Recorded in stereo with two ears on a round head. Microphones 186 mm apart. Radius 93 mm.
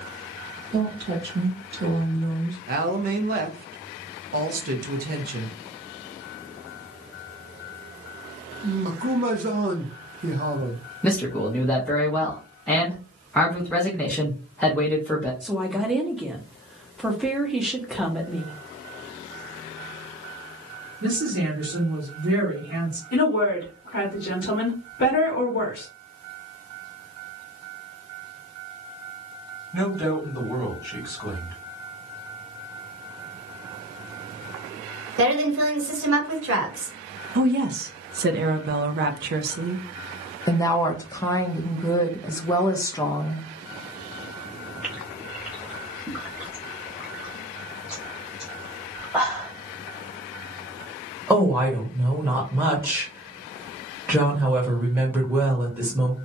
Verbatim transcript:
Don't touch me till I'm yours. Alamein left. All stood to attention. Macumazahn, he hollered. Mister Gould knew that very well, and, armed with resignation, had waited for bit. So I got in again, for fear he should come at me. Missus Anderson was very handsome. In a word, cried the gentleman, better or worse? No doubt in the world, she exclaimed. Better than filling the system up with drugs. Oh yes, said Arabella rapturously. And thou art kind and good as well as strong. Oh, I don't know, not much. John, however, remembered well at this moment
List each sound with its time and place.
0.7 s a woman speaking: 55° right (ahead or behind), 1.6 m
2.7 s a woman speaking: 45° right (ahead or behind), 0.7 m
8.6 s a man speaking: 40° right (ahead or behind), 0.7 m
11.0 s a man speaking: 5° left (ahead or behind), 0.7 m
15.4 s a woman speaking: centre (ahead or behind), 0.8 m
21.0 s a woman speaking: 65° right (ahead or behind), 1.2 m
23.1 s a woman speaking: 50° left (ahead or behind), 0.9 m
29.7 s a woman speaking: 15° right (ahead or behind), 1.5 m
35.2 s a woman speaking: 70° right (ahead or behind), 1.0 m
37.4 s a woman speaking: 50° right (ahead or behind), 0.5 m
40.5 s a woman speaking: 15° left (ahead or behind), 0.5 m
44.8 s a gasp: 5° right (ahead or behind), 0.9 m
51.3 s a woman speaking: 10° right (ahead or behind), 1.1 m